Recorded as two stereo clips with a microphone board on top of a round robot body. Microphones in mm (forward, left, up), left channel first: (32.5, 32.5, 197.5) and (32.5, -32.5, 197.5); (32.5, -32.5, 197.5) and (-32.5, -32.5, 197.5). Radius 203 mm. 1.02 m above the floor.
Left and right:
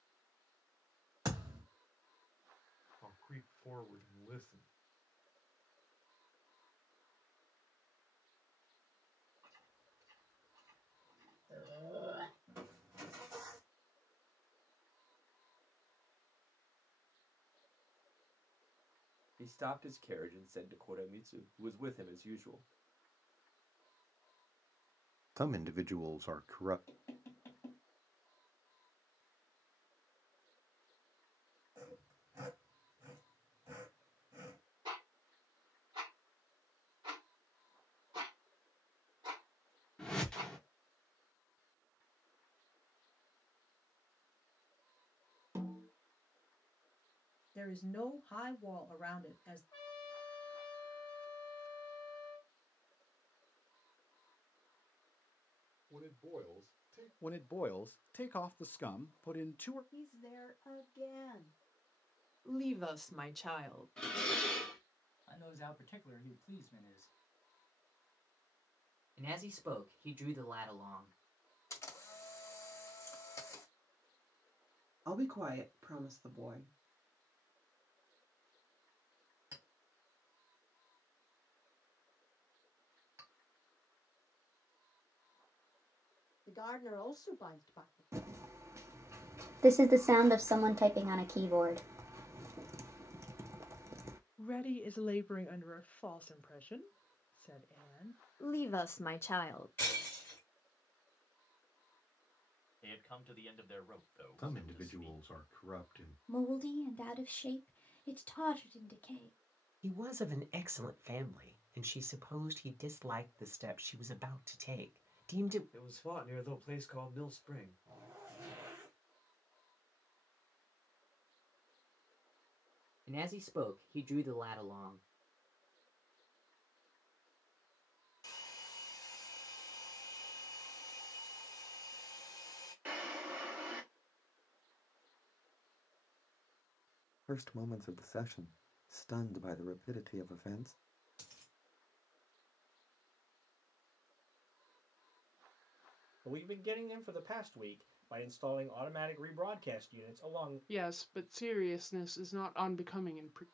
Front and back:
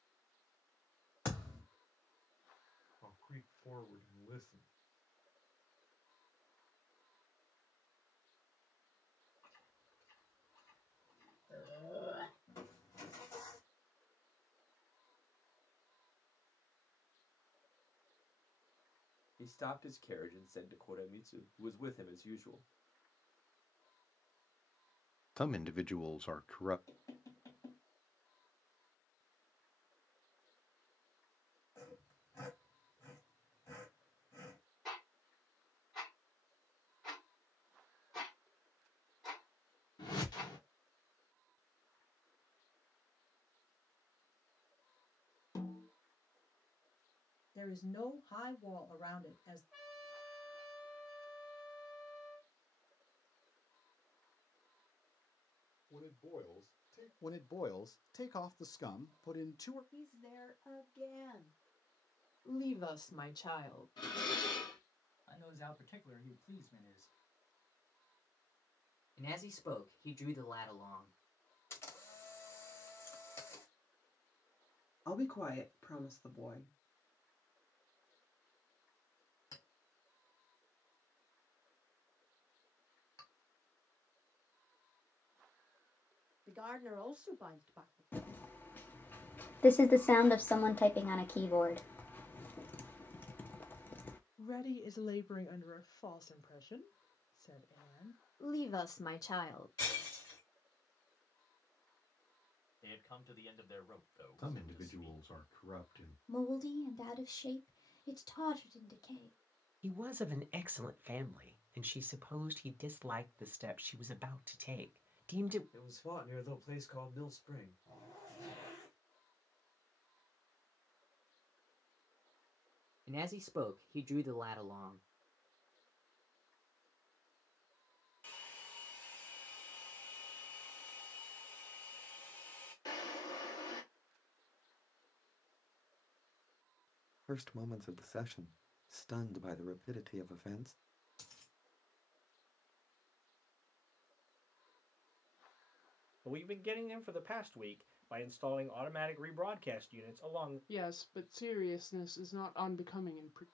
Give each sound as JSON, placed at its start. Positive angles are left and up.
{"t": 1.2, "sound": "a thud", "azimuth_deg": -60, "distance_m": 1.0}
{"t": 3.0, "sound": "a man speaking", "azimuth_deg": 20, "distance_m": 1.2}
{"t": 9.4, "sound": "chewing", "azimuth_deg": -50, "distance_m": 0.8}
{"t": 12.5, "sound": "crushing", "azimuth_deg": -40, "distance_m": 1.1}
{"t": 19.4, "sound": "a man speaking", "azimuth_deg": -40, "distance_m": 0.9}
{"t": 25.4, "sound": "a man speaking", "azimuth_deg": -75, "distance_m": 0.5}
{"t": 26.9, "sound": "knocking", "azimuth_deg": 40, "distance_m": 1.6}
{"t": 31.8, "sound": "sawing", "azimuth_deg": -50, "distance_m": 1.5}
{"t": 34.9, "sound": "ticking", "azimuth_deg": -95, "distance_m": 0.7}
{"t": 40.0, "sound": "a whoosh", "azimuth_deg": 10, "distance_m": 1.0}
{"t": 45.5, "sound": "a snare drum", "azimuth_deg": -40, "distance_m": 1.7}
{"t": 47.5, "sound": "a woman speaking", "azimuth_deg": 20, "distance_m": 0.9}
{"t": 49.7, "sound": "a trumpet", "azimuth_deg": 95, "distance_m": 0.6}
{"t": 55.9, "sound": "a man speaking", "azimuth_deg": -30, "distance_m": 1.4}
{"t": 57.2, "sound": "a man speaking", "azimuth_deg": 25, "distance_m": 0.5}
{"t": 59.9, "sound": "a woman speaking", "azimuth_deg": 60, "distance_m": 1.0}
{"t": 62.5, "sound": "a woman speaking", "azimuth_deg": 0, "distance_m": 0.9}
{"t": 64.0, "sound": "dishes clattering", "azimuth_deg": 15, "distance_m": 0.8}
{"t": 65.3, "sound": "a man speaking", "azimuth_deg": 40, "distance_m": 1.7}
{"t": 69.2, "sound": "a man speaking", "azimuth_deg": -25, "distance_m": 1.4}
{"t": 71.7, "sound": "a camera shutter", "azimuth_deg": 50, "distance_m": 1.4}
{"t": 75.0, "sound": "a woman speaking", "azimuth_deg": -50, "distance_m": 1.0}
{"t": 79.5, "sound": "a clink", "azimuth_deg": -35, "distance_m": 1.6}
{"t": 86.5, "sound": "a woman speaking", "azimuth_deg": 110, "distance_m": 1.0}
{"t": 88.1, "sound": "typing on a keyboard", "azimuth_deg": -55, "distance_m": 0.9}
{"t": 94.4, "sound": "a woman speaking", "azimuth_deg": 20, "distance_m": 0.7}
{"t": 98.4, "sound": "a woman speaking", "azimuth_deg": 35, "distance_m": 0.5}
{"t": 99.8, "sound": "breaking glass", "azimuth_deg": 30, "distance_m": 1.3}
{"t": 102.8, "sound": "a man speaking", "azimuth_deg": 20, "distance_m": 1.5}
{"t": 104.4, "sound": "a man speaking", "azimuth_deg": 20, "distance_m": 1.1}
{"t": 106.3, "sound": "a woman speaking", "azimuth_deg": 25, "distance_m": 1.0}
{"t": 109.8, "sound": "a woman speaking", "azimuth_deg": -125, "distance_m": 0.9}
{"t": 115.7, "sound": "a man speaking", "azimuth_deg": 20, "distance_m": 1.4}
{"t": 117.8, "sound": "a zipper", "azimuth_deg": -40, "distance_m": 1.7}
{"t": 123.1, "sound": "a man speaking", "azimuth_deg": -135, "distance_m": 0.5}
{"t": 128.2, "sound": "a hair dryer", "azimuth_deg": 60, "distance_m": 0.8}
{"t": 132.8, "sound": "a drawer", "azimuth_deg": -25, "distance_m": 1.1}
{"t": 137.3, "sound": "a man speaking", "azimuth_deg": 95, "distance_m": 0.7}
{"t": 141.2, "sound": "a dropped coin", "azimuth_deg": -25, "distance_m": 1.1}
{"t": 146.2, "sound": "a man speaking", "azimuth_deg": -115, "distance_m": 0.7}
{"t": 150.7, "sound": "a woman speaking", "azimuth_deg": 5, "distance_m": 0.5}